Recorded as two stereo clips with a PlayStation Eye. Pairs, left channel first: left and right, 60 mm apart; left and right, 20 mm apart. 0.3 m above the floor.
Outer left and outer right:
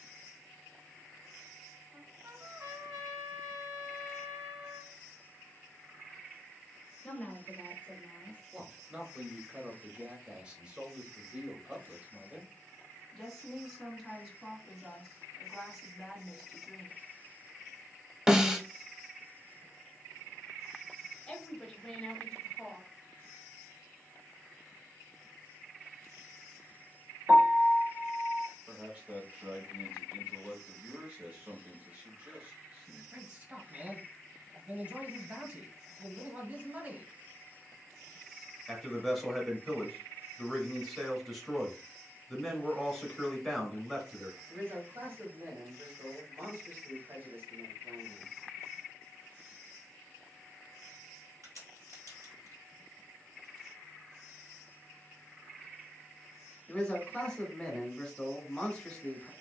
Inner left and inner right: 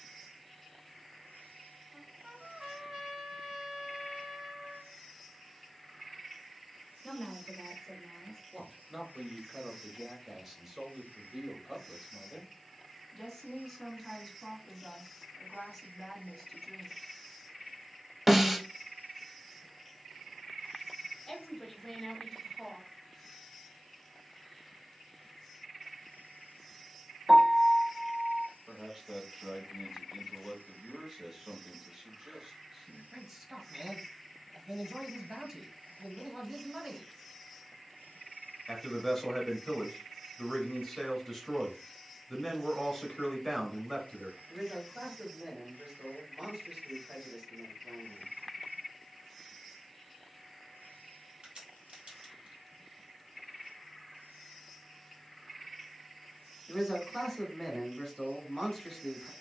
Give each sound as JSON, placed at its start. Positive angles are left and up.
{"t": 1.9, "sound": "a trumpet", "side_deg": -65, "distance_m": 2.5}
{"t": 7.0, "sound": "a woman speaking", "side_deg": 25, "distance_m": 1.0}
{"t": 8.5, "sound": "a man speaking", "side_deg": -20, "distance_m": 0.9}
{"t": 13.1, "sound": "a woman speaking", "side_deg": 0, "distance_m": 1.7}
{"t": 18.3, "sound": "a snare drum", "side_deg": -10, "distance_m": 0.5}
{"t": 21.3, "sound": "a woman speaking", "side_deg": 10, "distance_m": 1.0}
{"t": 27.3, "sound": "a piano", "side_deg": -40, "distance_m": 1.4}
{"t": 28.7, "sound": "a man speaking", "side_deg": -25, "distance_m": 1.7}
{"t": 33.1, "sound": "a man speaking", "side_deg": -25, "distance_m": 1.3}
{"t": 38.7, "sound": "a man speaking", "side_deg": 0, "distance_m": 1.3}
{"t": 44.5, "sound": "a man speaking", "side_deg": -45, "distance_m": 2.0}
{"t": 51.4, "sound": "a crack", "side_deg": -65, "distance_m": 2.5}
{"t": 56.7, "sound": "a man speaking", "side_deg": 15, "distance_m": 1.0}